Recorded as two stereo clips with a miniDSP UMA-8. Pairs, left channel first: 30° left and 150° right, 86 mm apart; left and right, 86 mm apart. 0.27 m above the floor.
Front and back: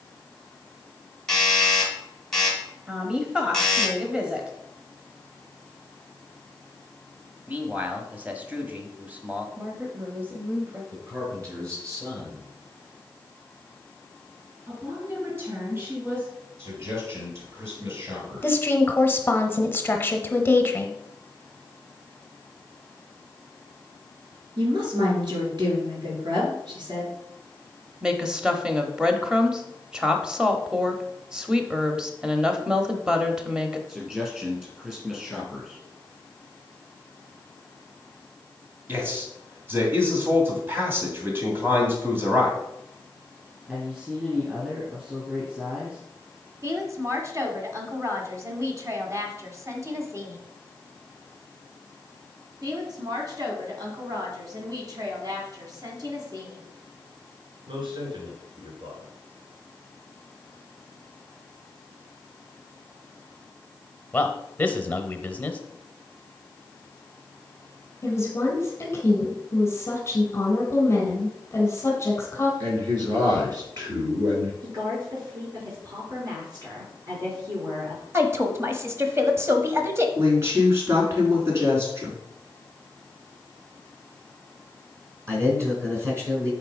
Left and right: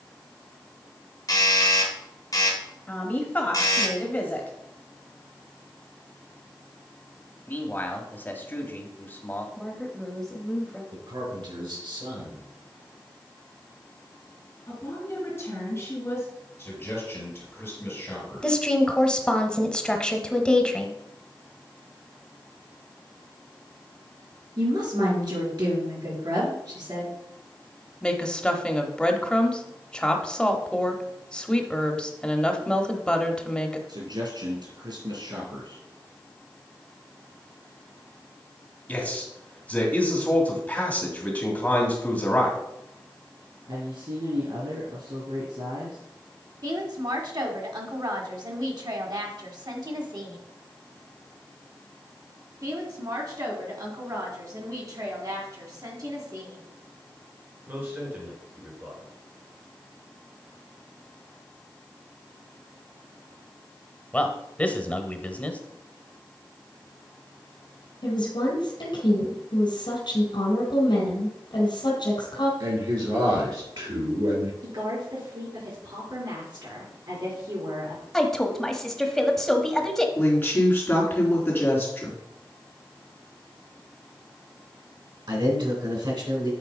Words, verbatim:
Ami Fox made a visit. Meanwhile, Missus Scrooge grew small. Margaret rose and moved from the carpenter's son. Upon their return, she was... Suggestion to Christmas shoppers. This dream corresponds in its structure to a daydream. You must mind what you're doing, my good grub, she said. Make a stuffing of breadcrumbs, chopped salt pork, sweet herbs, and enough melted butter to make it. Suggestion to Christmas shoppers. Yes, there is a sort of passage which inclines to the right. Have you seen any other of so great size? Felix marched over to Uncle Roger's, and we trailed after, scenting a scene. Felix marched over to Uncle Roger's, and we trailed after, scenting a scene. No sentiment, he replied. Well, this is an ugly business. There was once a king who was such an honorable man that his subjects caught him. And his eyes, too, and... He guards the sleep of his pauper master, as if he were a... I told my sister Philip so the other day. Ling Chu stopped him with a gesture. I then took an affectionate leave.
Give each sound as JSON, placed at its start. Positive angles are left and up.
{"t": 1.3, "sound": "a doorbell", "azimuth_deg": 115, "distance_m": 2.5}
{"t": 2.9, "sound": "a woman speaking", "azimuth_deg": 140, "distance_m": 1.1}
{"t": 7.5, "sound": "a man speaking", "azimuth_deg": 150, "distance_m": 1.4}
{"t": 9.6, "sound": "a woman speaking", "azimuth_deg": 170, "distance_m": 1.0}
{"t": 10.9, "sound": "a man speaking", "azimuth_deg": -100, "distance_m": 4.5}
{"t": 14.7, "sound": "a woman speaking", "azimuth_deg": 150, "distance_m": 4.0}
{"t": 16.6, "sound": "a man speaking", "azimuth_deg": 150, "distance_m": 4.0}
{"t": 18.4, "sound": "a woman speaking", "azimuth_deg": 20, "distance_m": 1.0}
{"t": 24.6, "sound": "a woman speaking", "azimuth_deg": -120, "distance_m": 3.5}
{"t": 28.0, "sound": "a woman speaking", "azimuth_deg": 150, "distance_m": 0.9}
{"t": 33.9, "sound": "a man speaking", "azimuth_deg": -70, "distance_m": 3.0}
{"t": 38.9, "sound": "a man speaking", "azimuth_deg": 155, "distance_m": 2.0}
{"t": 43.7, "sound": "a man speaking", "azimuth_deg": -70, "distance_m": 3.0}
{"t": 46.6, "sound": "a woman speaking", "azimuth_deg": -105, "distance_m": 1.7}
{"t": 52.6, "sound": "a woman speaking", "azimuth_deg": -120, "distance_m": 2.5}
{"t": 57.7, "sound": "a man speaking", "azimuth_deg": -155, "distance_m": 3.5}
{"t": 64.1, "sound": "a man speaking", "azimuth_deg": 45, "distance_m": 0.9}
{"t": 68.0, "sound": "a woman speaking", "azimuth_deg": 85, "distance_m": 2.5}
{"t": 72.6, "sound": "a man speaking", "azimuth_deg": -110, "distance_m": 4.0}
{"t": 74.6, "sound": "a woman speaking", "azimuth_deg": -110, "distance_m": 4.5}
{"t": 78.1, "sound": "a woman speaking", "azimuth_deg": 175, "distance_m": 1.2}
{"t": 80.2, "sound": "a woman speaking", "azimuth_deg": 155, "distance_m": 3.5}
{"t": 85.3, "sound": "a man speaking", "azimuth_deg": -95, "distance_m": 3.0}